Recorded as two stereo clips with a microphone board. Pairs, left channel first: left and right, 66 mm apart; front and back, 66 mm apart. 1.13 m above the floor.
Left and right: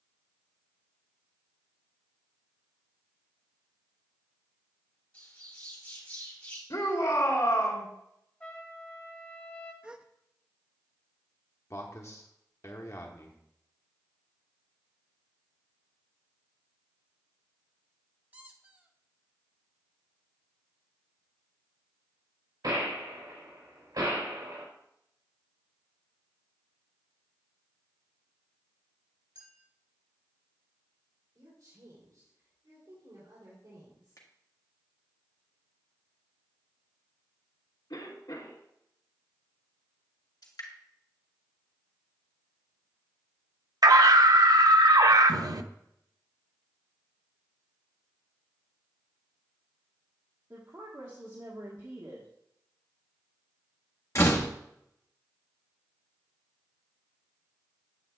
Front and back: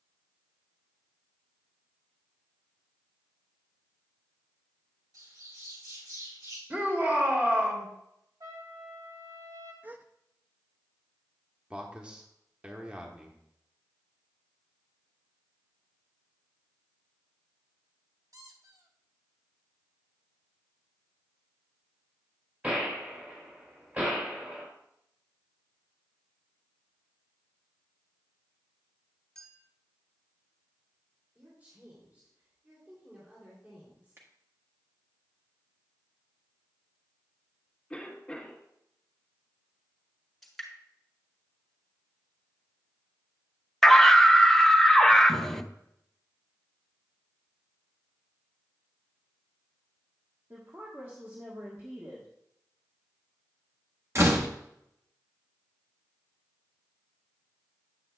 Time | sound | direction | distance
5.1 | a bird | 155° left | 3 m
6.7 | a shout | 120° left | 2.5 m
8.4 | a trumpet | 160° left | 1.6 m
9.8 | a gasp | 145° right | 0.5 m
11.7 | a man speaking | 110° left | 1.0 m
18.3 | a squeak | 155° right | 1.0 m
22.6 | a gunshot | 110° right | 3.5 m
29.4 | a clink | 80° right | 2.5 m
31.4 | a woman speaking | 115° right | 3 m
34.2 | a finger snap | 125° left | 1.5 m
37.9 | a cough | 80° left | 1.9 m
40.4 | dripping | 90° left | 2.0 m
43.8 | a scream | 85° right | 0.7 m
50.5 | a woman speaking | 125° right | 1.3 m
54.1 | a door slam | 135° left | 1.0 m